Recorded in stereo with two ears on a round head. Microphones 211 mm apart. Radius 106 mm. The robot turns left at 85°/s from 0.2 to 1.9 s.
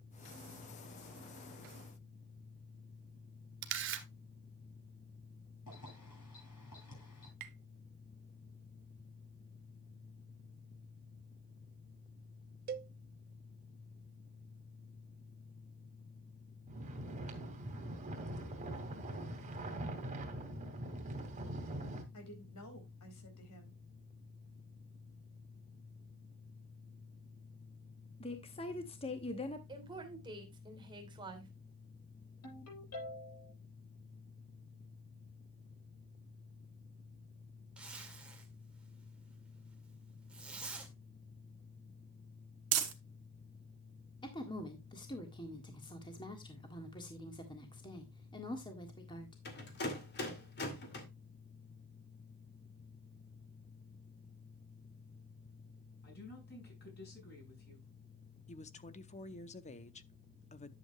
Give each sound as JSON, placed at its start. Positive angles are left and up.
{"t": 3.6, "sound": "a camera shutter", "side_deg": -55, "distance_m": 1.7}
{"t": 5.7, "sound": "keys jangling", "side_deg": 75, "distance_m": 9.5}
{"t": 7.4, "sound": "tapping", "side_deg": -80, "distance_m": 0.9}
{"t": 12.7, "sound": "a cowbell", "side_deg": -40, "distance_m": 0.5}
{"t": 16.7, "sound": "snoring", "side_deg": -30, "distance_m": 2.5}
{"t": 22.1, "sound": "a woman speaking", "side_deg": 75, "distance_m": 4.0}
{"t": 28.2, "sound": "a woman speaking", "side_deg": 25, "distance_m": 1.0}
{"t": 29.7, "sound": "a woman speaking", "side_deg": -20, "distance_m": 3.0}
{"t": 32.4, "sound": "a ringtone", "side_deg": 70, "distance_m": 9.5}
{"t": 37.8, "sound": "a zipper", "side_deg": -5, "distance_m": 2.0}
{"t": 42.7, "sound": "crumpling", "side_deg": -65, "distance_m": 1.2}
{"t": 44.2, "sound": "a woman speaking", "side_deg": 20, "distance_m": 1.6}
{"t": 49.5, "sound": "a rattle", "side_deg": 45, "distance_m": 2.5}
{"t": 56.0, "sound": "a woman speaking", "side_deg": 45, "distance_m": 7.5}
{"t": 58.5, "sound": "a woman speaking", "side_deg": 30, "distance_m": 0.8}